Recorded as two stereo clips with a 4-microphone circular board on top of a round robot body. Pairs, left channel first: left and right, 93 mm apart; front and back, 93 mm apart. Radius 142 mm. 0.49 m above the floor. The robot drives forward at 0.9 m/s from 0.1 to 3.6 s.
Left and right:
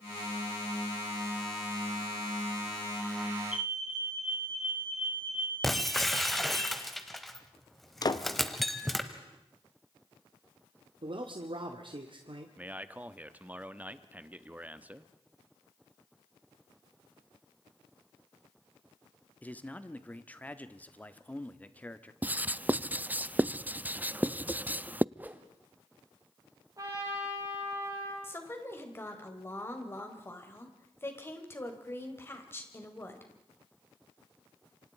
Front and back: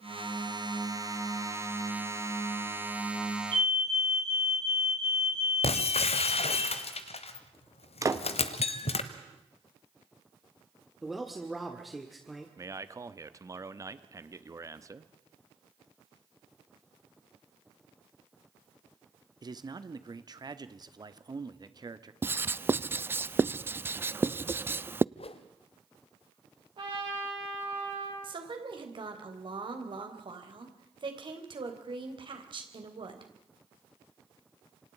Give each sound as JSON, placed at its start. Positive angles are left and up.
{"t": 3.5, "sound": "a fire alarm", "azimuth_deg": -165, "distance_m": 4.5}
{"t": 5.6, "sound": "breaking glass", "azimuth_deg": 0, "distance_m": 1.0}
{"t": 8.0, "sound": "a door slam", "azimuth_deg": 130, "distance_m": 1.4}
{"t": 11.0, "sound": "a man speaking", "azimuth_deg": -90, "distance_m": 1.8}
{"t": 12.6, "sound": "a man speaking", "azimuth_deg": -155, "distance_m": 1.3}
{"t": 19.4, "sound": "a man speaking", "azimuth_deg": 160, "distance_m": 1.4}
{"t": 22.2, "sound": "writing", "azimuth_deg": -140, "distance_m": 0.5}
{"t": 25.1, "sound": "a whoosh", "azimuth_deg": -20, "distance_m": 0.8}
{"t": 26.8, "sound": "a trumpet", "azimuth_deg": -145, "distance_m": 6.5}
{"t": 28.2, "sound": "a woman speaking", "azimuth_deg": 155, "distance_m": 3.5}